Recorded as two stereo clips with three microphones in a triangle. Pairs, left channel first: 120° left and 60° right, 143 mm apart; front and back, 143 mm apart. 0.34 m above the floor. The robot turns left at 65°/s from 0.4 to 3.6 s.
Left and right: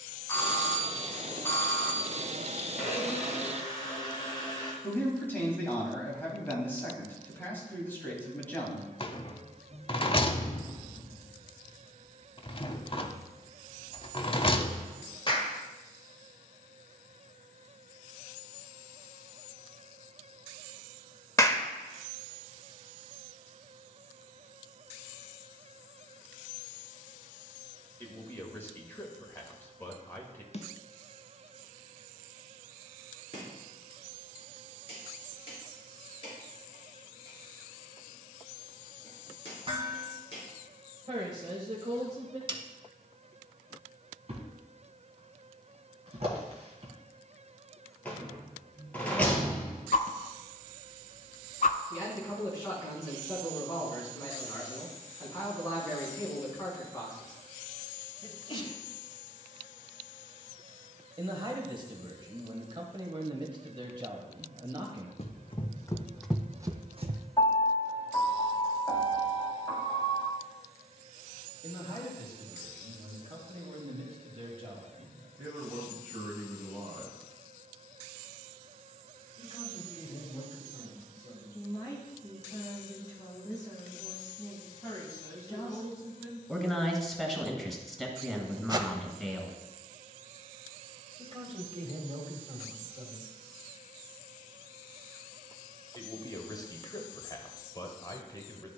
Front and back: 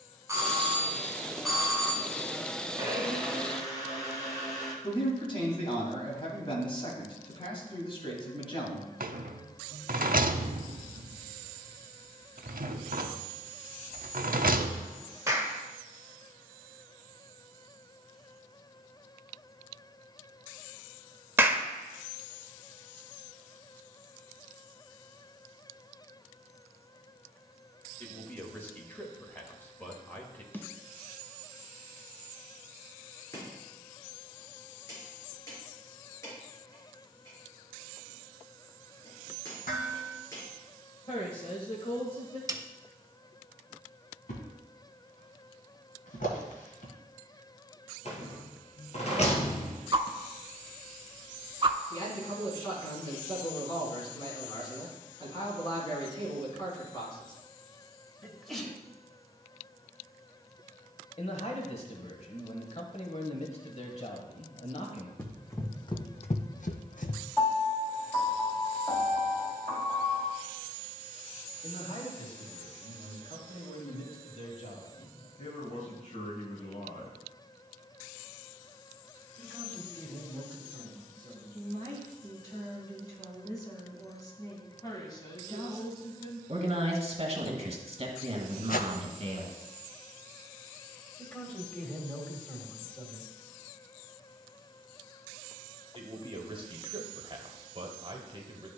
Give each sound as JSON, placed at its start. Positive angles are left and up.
{"t": 0.3, "sound": "a doorbell", "azimuth_deg": 165, "distance_m": 1.3}
{"t": 2.8, "sound": "a blender", "azimuth_deg": 115, "distance_m": 1.7}
{"t": 4.8, "sound": "a man speaking", "azimuth_deg": 45, "distance_m": 2.5}
{"t": 9.0, "sound": "a rattle", "azimuth_deg": 170, "distance_m": 0.5}
{"t": 15.3, "sound": "a clap", "azimuth_deg": 130, "distance_m": 1.1}
{"t": 21.4, "sound": "a clap", "azimuth_deg": 135, "distance_m": 0.6}
{"t": 28.0, "sound": "a man speaking", "azimuth_deg": 60, "distance_m": 1.2}
{"t": 30.5, "sound": "a snare drum", "azimuth_deg": 75, "distance_m": 0.6}
{"t": 33.3, "sound": "chopping", "azimuth_deg": 70, "distance_m": 4.0}
{"t": 39.7, "sound": "dishes clattering", "azimuth_deg": -10, "distance_m": 2.0}
{"t": 41.1, "sound": "a woman speaking", "azimuth_deg": -30, "distance_m": 1.3}
{"t": 42.5, "sound": "a snare drum", "azimuth_deg": -115, "distance_m": 0.7}
{"t": 44.3, "sound": "a thud", "azimuth_deg": -15, "distance_m": 1.5}
{"t": 48.0, "sound": "a rattle", "azimuth_deg": 40, "distance_m": 1.8}
{"t": 49.9, "sound": "a whoosh", "azimuth_deg": 130, "distance_m": 0.5}
{"t": 51.9, "sound": "a man speaking", "azimuth_deg": 55, "distance_m": 3.0}
{"t": 58.2, "sound": "a sneeze", "azimuth_deg": 85, "distance_m": 1.2}
{"t": 61.2, "sound": "a man speaking", "azimuth_deg": -15, "distance_m": 1.3}
{"t": 65.2, "sound": "running footsteps", "azimuth_deg": 75, "distance_m": 1.1}
{"t": 67.4, "sound": "a piano", "azimuth_deg": 60, "distance_m": 2.5}
{"t": 71.6, "sound": "a man speaking", "azimuth_deg": -20, "distance_m": 2.5}
{"t": 75.4, "sound": "a man speaking", "azimuth_deg": 15, "distance_m": 2.0}
{"t": 79.4, "sound": "a man speaking", "azimuth_deg": 75, "distance_m": 3.5}
{"t": 81.5, "sound": "a woman speaking", "azimuth_deg": 60, "distance_m": 2.5}
{"t": 84.8, "sound": "a woman speaking", "azimuth_deg": 60, "distance_m": 2.5}
{"t": 86.5, "sound": "a man speaking", "azimuth_deg": -150, "distance_m": 1.3}
{"t": 88.7, "sound": "a whoosh", "azimuth_deg": 0, "distance_m": 0.6}
{"t": 91.2, "sound": "a man speaking", "azimuth_deg": -80, "distance_m": 1.6}
{"t": 96.0, "sound": "a man speaking", "azimuth_deg": 165, "distance_m": 1.1}